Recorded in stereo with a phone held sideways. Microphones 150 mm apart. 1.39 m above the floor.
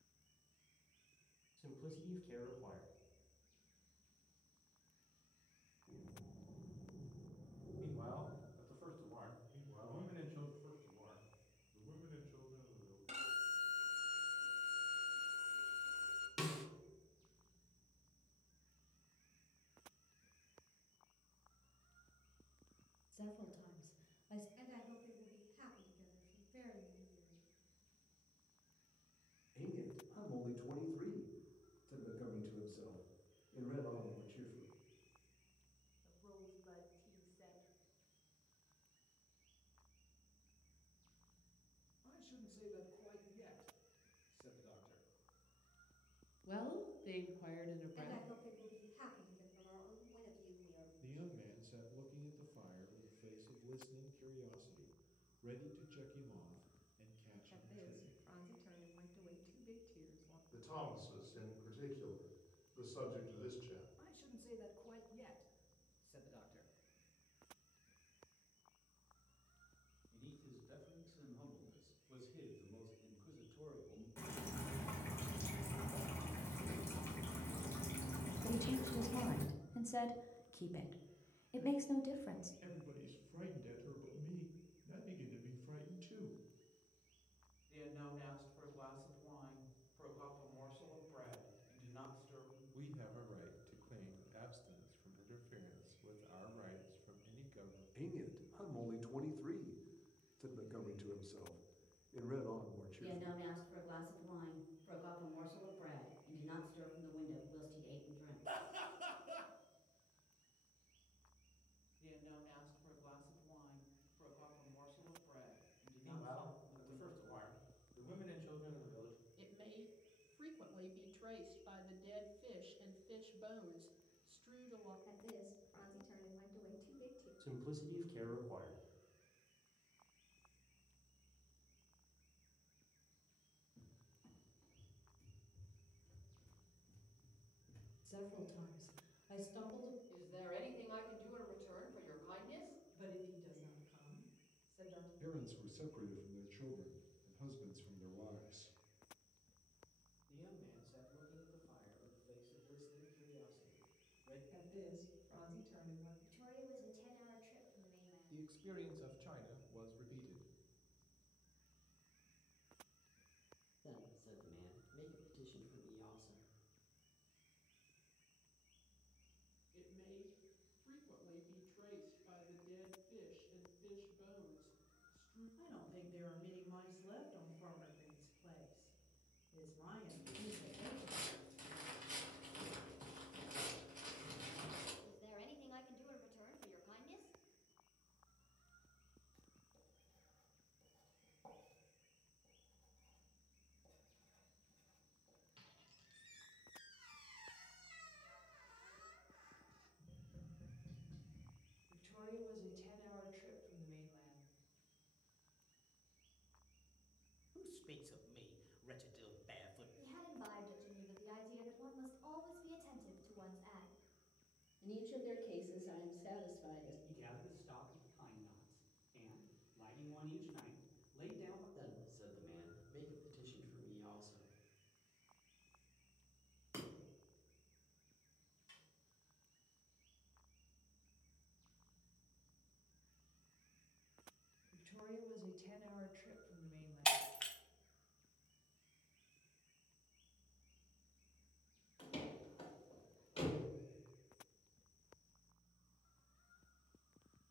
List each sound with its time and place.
1.6 s a man speaking: 10° left (ahead or behind), 0.9 m
5.9 s breathing: 15° left (ahead or behind), 1.4 m
7.8 s a man speaking: 60° right (ahead or behind), 0.8 m
9.5 s a man speaking: 75° right (ahead or behind), 1.0 m
13.1 s a violin: 50° right (ahead or behind), 0.7 m
16.4 s a snare drum: centre (ahead or behind), 0.8 m
23.1 s a woman speaking: 65° left (ahead or behind), 0.7 m
24.6 s a woman speaking: 65° right (ahead or behind), 1.1 m
29.6 s a man speaking: 65° left (ahead or behind), 1.4 m
36.0 s a woman speaking: 20° left (ahead or behind), 1.0 m
42.0 s a man speaking: 40° left (ahead or behind), 1.2 m
46.5 s a woman speaking: 80° left, 0.5 m
48.0 s a woman speaking: 60° left (ahead or behind), 1.1 m
49.5 s a woman speaking: 85° left, 1.2 m
51.0 s a man speaking: 65° right (ahead or behind), 0.5 m
57.5 s a woman speaking: 10° left (ahead or behind), 0.8 m
60.5 s a man speaking: 25° left (ahead or behind), 1.6 m
64.0 s a man speaking: 10° left (ahead or behind), 0.8 m
70.1 s a man speaking: 20° right (ahead or behind), 1.0 m
74.2 s dripping: 15° left (ahead or behind), 0.8 m
78.4 s a woman speaking: 20° left (ahead or behind), 0.6 m
82.6 s a man speaking: 65° right (ahead or behind), 0.8 m
87.7 s a woman speaking: 15° left (ahead or behind), 1.5 m
92.7 s a man speaking: 55° right (ahead or behind), 0.5 m
98.0 s a man speaking: 5° left (ahead or behind), 0.6 m
103.0 s a woman speaking: 60° left (ahead or behind), 1.9 m
108.5 s laughter: 65° right (ahead or behind), 0.8 m
112.0 s a woman speaking: 55° left (ahead or behind), 1.1 m
116.0 s a man speaking: 80° left, 1.2 m
119.4 s a woman speaking: 40° right (ahead or behind), 0.7 m
125.0 s a woman speaking: 30° left (ahead or behind), 0.7 m
127.4 s a man speaking: 25° right (ahead or behind), 0.7 m
133.8 s a cupboard door: 15° left (ahead or behind), 1.1 m
138.1 s a woman speaking: 65° left (ahead or behind), 1.1 m
140.1 s a woman speaking: 45° left (ahead or behind), 1.9 m
142.9 s a woman speaking: 50° right (ahead or behind), 1.7 m
145.2 s a man speaking: 60° right (ahead or behind), 0.7 m
150.3 s a man speaking: 30° left (ahead or behind), 1.3 m
154.5 s a woman speaking: 85° right, 2.0 m
156.2 s a woman speaking: 80° right, 1.8 m
158.3 s a man speaking: 35° right (ahead or behind), 0.6 m
163.8 s a man speaking: 40° left (ahead or behind), 0.5 m
169.7 s a woman speaking: 80° left, 2.0 m
175.6 s a woman speaking: 45° left (ahead or behind), 1.1 m
180.1 s tearing paper: 65° right (ahead or behind), 1.1 m
185.0 s a woman speaking: 45° left (ahead or behind), 0.5 m
189.3 s writing: 40° left (ahead or behind), 1.1 m
195.6 s a squeak: 35° right (ahead or behind), 0.7 m
200.0 s tapping: 15° right (ahead or behind), 0.8 m
201.9 s a woman speaking: 55° right (ahead or behind), 1.5 m
207.6 s a man speaking: centre (ahead or behind), 0.7 m
210.0 s a woman speaking: 25° right (ahead or behind), 1.1 m
214.8 s a woman speaking: 75° left (ahead or behind), 1.4 m
217.1 s a man speaking: 40° left (ahead or behind), 1.9 m
221.8 s a man speaking: 20° right (ahead or behind), 1.3 m
226.7 s breaking glass: 20° right (ahead or behind), 1.1 m
228.7 s a snare drum: 30° left (ahead or behind), 1.8 m
234.7 s a woman speaking: 65° right (ahead or behind), 0.7 m
237.1 s breaking glass: 5° left (ahead or behind), 0.6 m
242.0 s a door slam: 40° left (ahead or behind), 0.9 m